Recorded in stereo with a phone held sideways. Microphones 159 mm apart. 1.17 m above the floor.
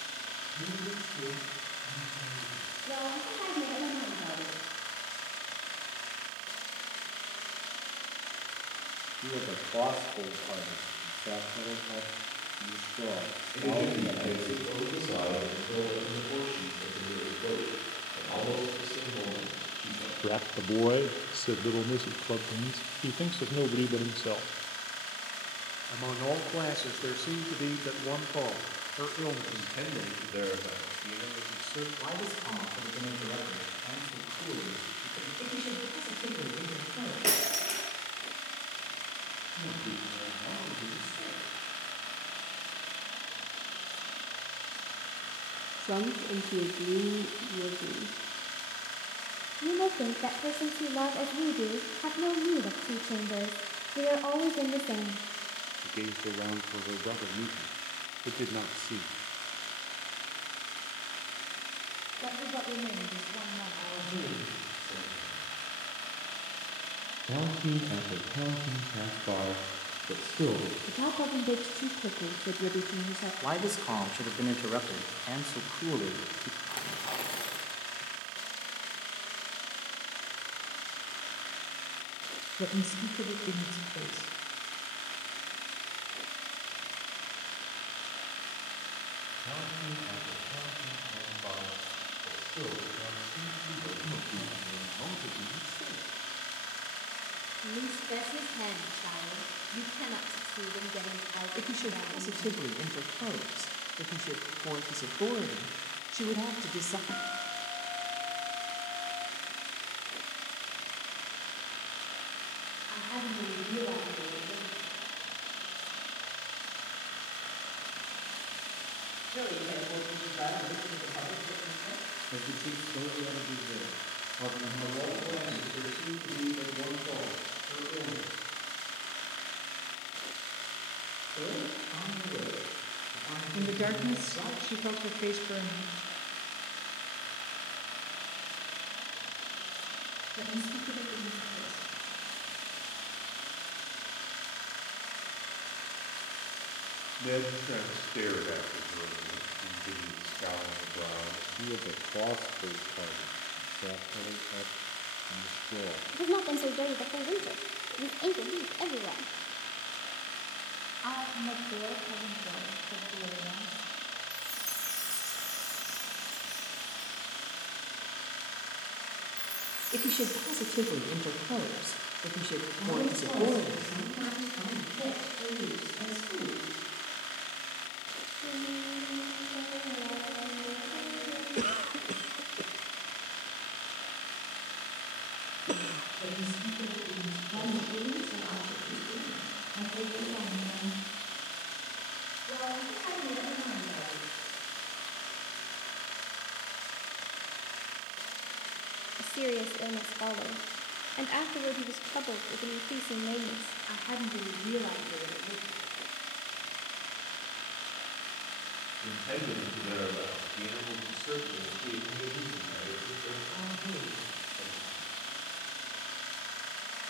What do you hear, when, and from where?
0.5 s a man speaking: 90° left, 6 m
2.9 s a woman speaking: 35° right (ahead or behind), 2 m
9.2 s a man speaking: 15° right (ahead or behind), 1.5 m
13.5 s a man speaking: 55° left (ahead or behind), 3.5 m
20.2 s a man speaking: 35° left (ahead or behind), 0.5 m
25.9 s a man speaking: 20° left (ahead or behind), 1.0 m
29.5 s a man speaking: 70° right (ahead or behind), 1.6 m
32.0 s a man speaking: 20° left (ahead or behind), 4 m
35.4 s a woman speaking: 10° left (ahead or behind), 6.5 m
37.2 s breaking glass: 45° right (ahead or behind), 2.5 m
39.5 s a man speaking: 65° left (ahead or behind), 7 m
45.8 s a woman speaking: 40° right (ahead or behind), 0.6 m
49.6 s a woman speaking: 15° left (ahead or behind), 0.6 m
55.8 s a man speaking: 60° right (ahead or behind), 0.5 m
62.2 s a woman speaking: 20° right (ahead or behind), 1.9 m
63.8 s a man speaking: 15° left (ahead or behind), 5.5 m
67.3 s a man speaking: 50° right (ahead or behind), 0.8 m
70.9 s a woman speaking: 60° left (ahead or behind), 0.6 m
73.4 s a man speaking: centre (ahead or behind), 0.9 m
76.7 s tearing paper: 30° left (ahead or behind), 0.9 m
82.6 s a woman speaking: 45° left (ahead or behind), 0.9 m
89.4 s a man speaking: 10° right (ahead or behind), 4.5 m
94.0 s a man speaking: 40° left (ahead or behind), 1.3 m
97.6 s a woman speaking: 50° right (ahead or behind), 1.3 m
101.5 s a woman speaking: 20° right (ahead or behind), 1.0 m
107.1 s a guitar: 20° left (ahead or behind), 1.1 m
112.9 s a woman speaking: 15° left (ahead or behind), 7.5 m
119.3 s a man speaking: 20° left (ahead or behind), 6.5 m
122.3 s a man speaking: 45° right (ahead or behind), 1.2 m
124.6 s a man speaking: 10° left (ahead or behind), 4.5 m
131.3 s a man speaking: 10° right (ahead or behind), 3.5 m
133.5 s a woman speaking: 75° right (ahead or behind), 1.2 m
140.4 s a woman speaking: 80° right, 3 m
147.2 s a man speaking: 60° left (ahead or behind), 1.5 m
151.6 s a man speaking: 65° left (ahead or behind), 0.6 m
156.1 s a woman speaking: 30° left (ahead or behind), 0.7 m
161.0 s a woman speaking: 10° left (ahead or behind), 2 m
164.3 s a chime: 20° left (ahead or behind), 0.8 m
169.9 s a woman speaking: 35° right (ahead or behind), 1.3 m
172.8 s a woman speaking: centre (ahead or behind), 6.5 m
178.4 s singing: 40° left (ahead or behind), 1.7 m
181.6 s a cough: 50° right (ahead or behind), 0.5 m
186.2 s a woman speaking: 70° left (ahead or behind), 5 m
187.5 s a woman speaking: 15° right (ahead or behind), 7 m
192.5 s a woman speaking: 40° left (ahead or behind), 4.5 m
199.2 s a woman speaking: 50° left (ahead or behind), 0.6 m
203.9 s a woman speaking: 75° left (ahead or behind), 1.3 m
209.0 s a man speaking: 5° right (ahead or behind), 7.5 m
212.1 s a man speaking: 85° left, 4.5 m
213.5 s a man speaking: 15° left (ahead or behind), 5.5 m